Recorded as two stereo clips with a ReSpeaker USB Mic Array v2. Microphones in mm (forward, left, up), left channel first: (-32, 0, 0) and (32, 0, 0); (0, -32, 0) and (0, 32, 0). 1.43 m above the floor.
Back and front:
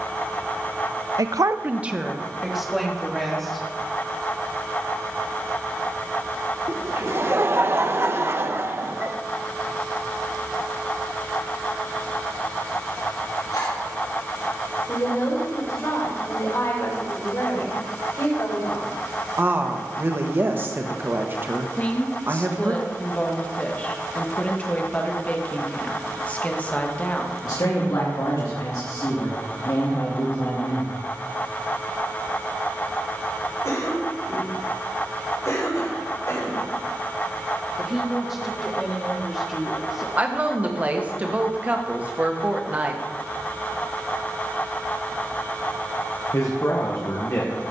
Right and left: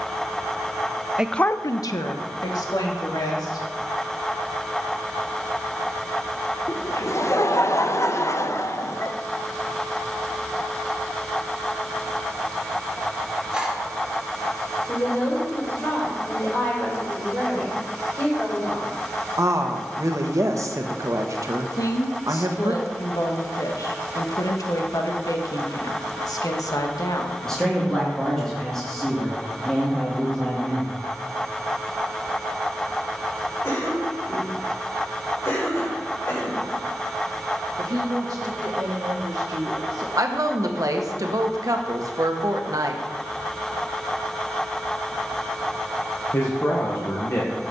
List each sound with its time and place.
1.2 s a woman speaking: 15° left, 0.5 m; by 3.7 s 95° right, 3.5 m
6.7 s laughter: 50° right, 1.0 m
13.5 s cutlery clinking: 170° left, 4.5 m
14.9 s a woman speaking: 140° right, 6.5 m
19.4 s a woman speaking: 55° left, 1.4 m
21.7 s a woman speaking: 115° right, 1.7 m
27.4 s a man speaking: 170° right, 2.5 m
33.6 s a cough: 140° right, 4.5 m
37.8 s a woman speaking: 80° left, 1.6 m
40.2 s a woman speaking: 65° left, 1.5 m
46.3 s a man speaking: 140° right, 1.6 m